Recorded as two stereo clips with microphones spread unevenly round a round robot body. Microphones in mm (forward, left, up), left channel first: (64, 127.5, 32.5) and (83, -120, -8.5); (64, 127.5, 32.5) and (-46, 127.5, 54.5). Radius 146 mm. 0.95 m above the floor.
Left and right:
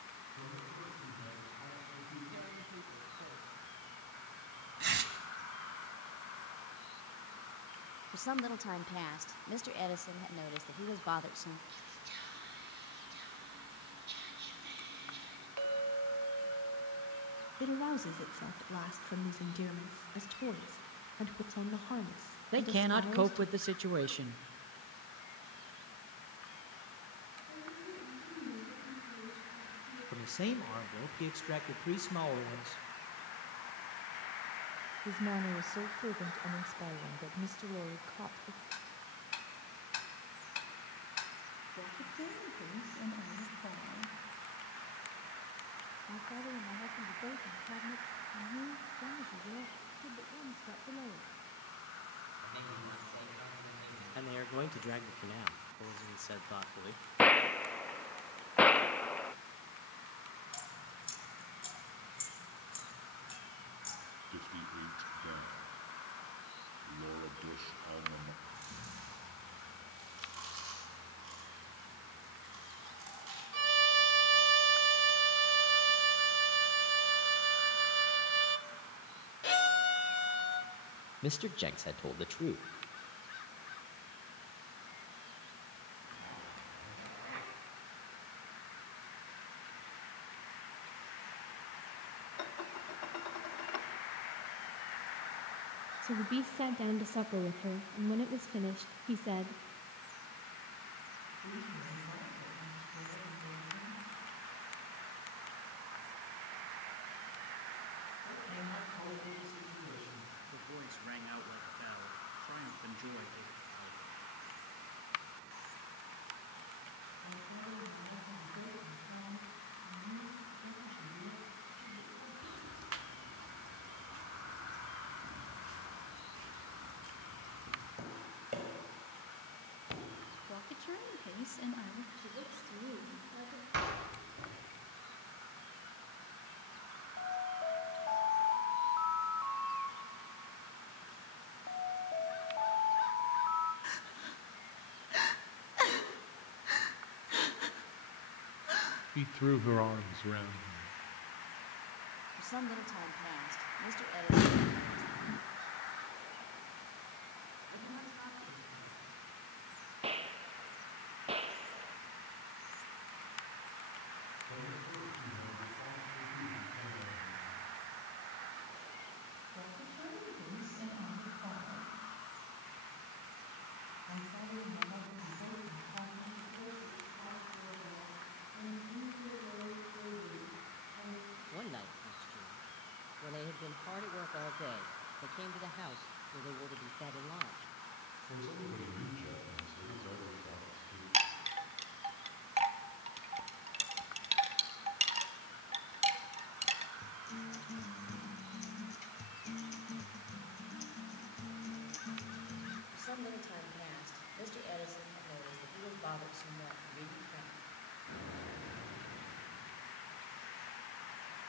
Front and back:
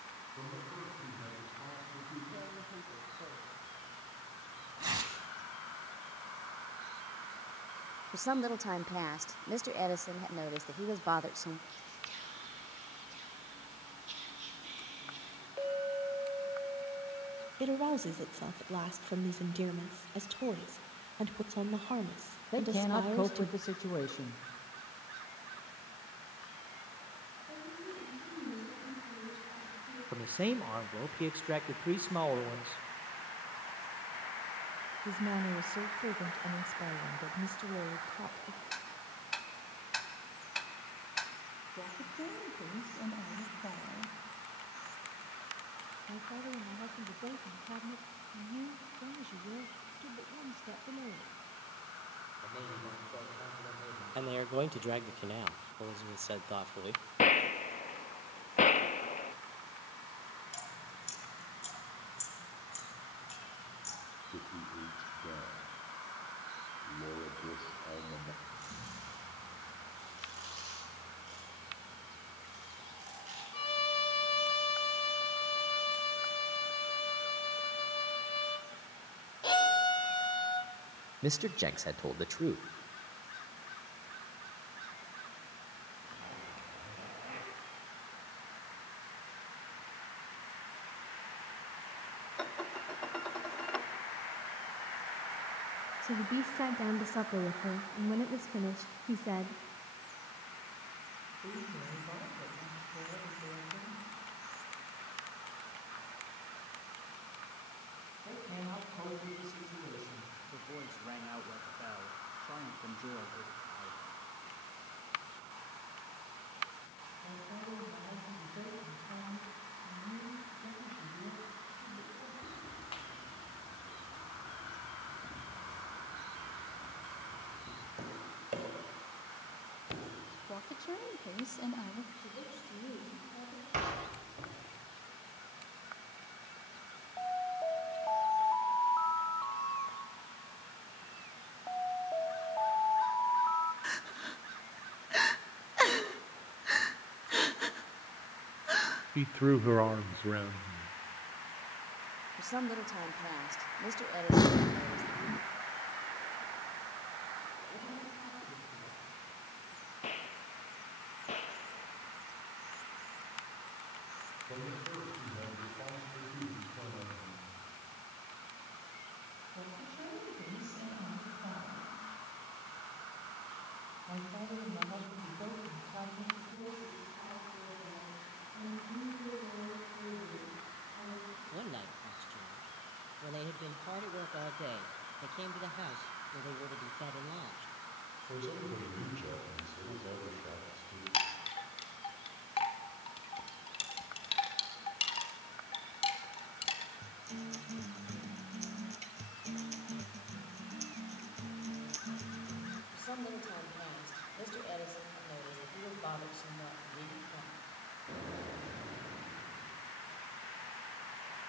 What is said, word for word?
For some little time past, Mister Edison had noticed that he was bothersome. It arouses itself at last from these endearments as toys, and puts on the harness. They cannot cope with the situation. From the same envelope, he extracted three smaller ones. His manner was so fervent and inspiring that Mister Lorry caught the drop a prayer, please, and I will follow. My father and my husband are both in the cabinet, and you, done as you will, stood but one step below it. And they are going to drag the canal, Elizabeth said thoughtfully. fifty-eight down. Laura Bush on. Mister Jenks had told the truth. So the beast sat down to supper with her, and when it was finished, he said, "Please, Mary Bart, what much toil is there within?" They cannot cope with the situation. Her voice rang out like a bell. Triumph and joy gave it power. My father and my husband are both in the cabinet, and you, done as you will, stood but one. Walk a turn, please, and I will. She looks to you like a. He threw her arms round him. For some little time past, Mister Edison had noticed that he... From the first, he had responsibilities thrown on him. Walk a turn, please, and I will follow. My father and my husband are both in the cabinet. The horse is tossed to a bed, and you will go bravely. One night, thought George, when they had been hard at work all day, they came to the house where they were to be fed and lodged. Was anybody new Jack in this little barber shop that stood? For some little time past, Mister Edison had noticed that he was bothered somewhat reading print.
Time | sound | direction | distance
0.4 | a man speaking | 105° left | 9.5 m
2.3 | tearing paper | 140° right | 1.0 m
8.1 | a woman speaking | 110° left | 0.6 m
11.7 | whispering | 140° right | 3 m
15.6 | a clink | 105° right | 2 m
17.6 | a woman speaking | 145° left | 1.2 m
22.5 | a man speaking | 55° right | 0.7 m
27.5 | a woman speaking | 140° left | 8 m
30.1 | a man speaking | 95° left | 1.0 m
35.0 | a woman speaking | 145° right | 0.7 m
38.7 | ticking | 90° left | 3 m
41.8 | a woman speaking | 45° left | 2.5 m
46.1 | a woman speaking | straight behind | 1.3 m
52.4 | a man speaking | 85° right | 4.5 m
54.1 | a man speaking | 140° left | 0.7 m
57.2 | a gunshot | 10° left | 0.6 m
60.5 | dripping | 25° left | 5.5 m
64.3 | a man speaking | 65° right | 1.3 m
68.4 | chewing | 135° right | 9.5 m
73.5 | a violin | 45° right | 0.7 m
79.4 | a violin | 50° left | 2 m
81.2 | a man speaking | 150° left | 0.7 m
86.0 | a zipper | 140° right | 3.5 m
92.4 | dishes clattering | 85° left | 1.6 m
96.0 | a woman speaking | 115° right | 0.7 m
101.4 | a woman speaking | 105° left | 5.5 m
108.2 | a man speaking | 120° left | 7.5 m
110.5 | a man speaking | 110° right | 1.5 m
117.2 | a woman speaking | 140° right | 4 m
122.4 | ticking | 55° right | 2.0 m
128.0 | tapping | 155° right | 4 m
130.5 | a woman speaking | 55° left | 1.6 m
132.2 | a woman speaking | 40° right | 3.5 m
133.7 | a door slam | 145° right | 5 m
137.2 | an alarm | 60° left | 3 m
143.8 | crying | 90° left | 1.2 m
149.2 | a man speaking | 100° left | 0.7 m
152.4 | a woman speaking | 115° left | 1.6 m
154.3 | an explosion | 55° left | 0.7 m
157.7 | a man speaking | 65° right | 4 m
160.0 | a gunshot | 20° right | 0.5 m
164.5 | a man speaking | 130° left | 6 m
169.6 | a woman speaking | 160° right | 7 m
174.1 | a woman speaking | 130° left | 5 m
176.4 | a woman speaking | 155° right | 9 m
181.5 | a man speaking | 170° right | 1.0 m
188.3 | a man speaking | 160° left | 4 m
191.1 | a chime | 25° right | 1.8 m
197.0 | a guitar | 165° left | 1.3 m
202.9 | a woman speaking | 40° left | 4.5 m
208.1 | an explosion | 135° left | 6.5 m